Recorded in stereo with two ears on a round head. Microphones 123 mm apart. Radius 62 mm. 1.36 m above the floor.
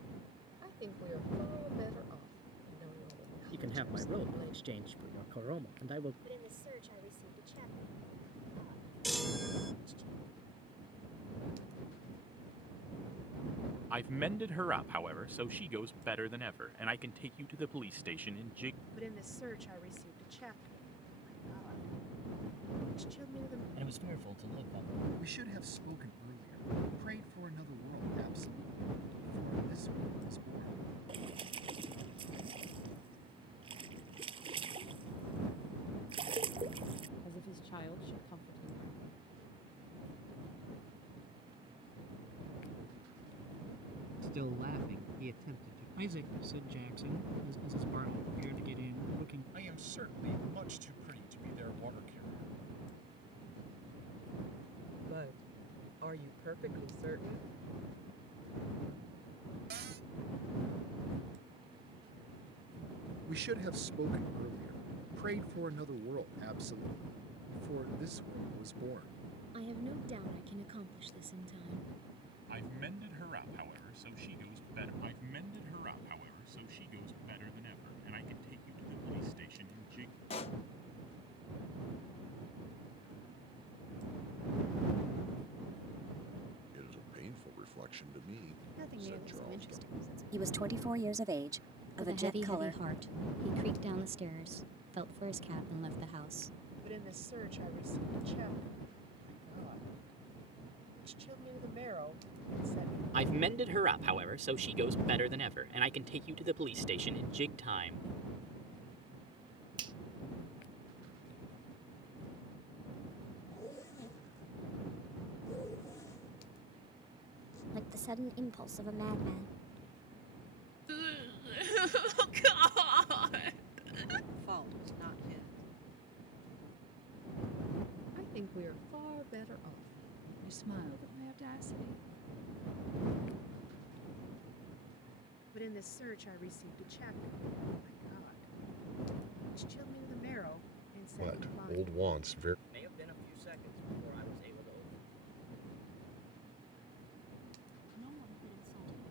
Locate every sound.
0.6 s a woman speaking: 30° right (ahead or behind)
3.5 s a man speaking: 40° right (ahead or behind)
6.2 s a woman speaking: 35° right (ahead or behind)
9.0 s a chime: centre (ahead or behind)
13.9 s a man speaking: 15° right (ahead or behind)
18.9 s a woman speaking: centre (ahead or behind)
23.8 s a man speaking: 50° right (ahead or behind)
25.2 s a man speaking: 85° right
31.1 s a splash: 40° right (ahead or behind)
37.2 s a woman speaking: 30° left (ahead or behind)
44.2 s a man speaking: 60° right (ahead or behind)
46.0 s a man speaking: 85° right
49.5 s a man speaking: 65° right (ahead or behind)
55.0 s a woman speaking: 85° right
59.7 s a cupboard door: 85° right
63.3 s a man speaking: 85° right
69.5 s a woman speaking: 45° right (ahead or behind)
72.5 s a man speaking: 85° right
75.0 s a man speaking: 70° right (ahead or behind)
80.3 s a pop: 45° left (ahead or behind)
86.7 s a man speaking: 40° right (ahead or behind)
88.8 s a woman speaking: 80° right
90.3 s a woman speaking: 25° right (ahead or behind)
92.0 s a woman speaking: 45° right (ahead or behind)
96.8 s a woman speaking: 45° right (ahead or behind)
103.1 s a man speaking: 55° right (ahead or behind)
109.8 s a finger snap: 35° right (ahead or behind)
113.5 s a zipper: 25° left (ahead or behind)
117.7 s a woman speaking: 25° right (ahead or behind)
120.9 s crying: 70° right (ahead or behind)
124.3 s a woman speaking: 65° right (ahead or behind)
128.2 s a woman speaking: 60° right (ahead or behind)
130.4 s a woman speaking: 80° right
135.5 s a woman speaking: 75° left (ahead or behind)
141.2 s a man speaking: 65° right (ahead or behind)
142.7 s a man speaking: 85° right
147.9 s a woman speaking: 40° right (ahead or behind)